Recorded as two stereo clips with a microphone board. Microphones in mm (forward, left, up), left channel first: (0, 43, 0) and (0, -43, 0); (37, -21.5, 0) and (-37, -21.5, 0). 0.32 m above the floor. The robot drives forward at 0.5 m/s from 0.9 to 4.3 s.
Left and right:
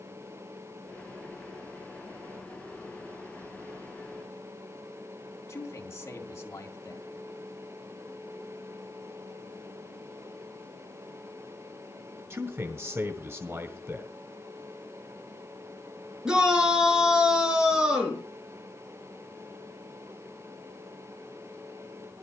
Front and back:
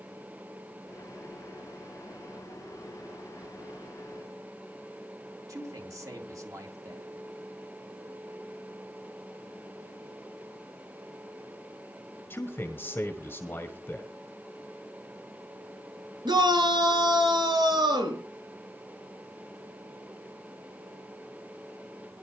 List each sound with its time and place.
5.5 s a man speaking: 145° left, 3.5 m
12.3 s a man speaking: 45° right, 1.9 m
16.2 s a shout: 170° right, 5 m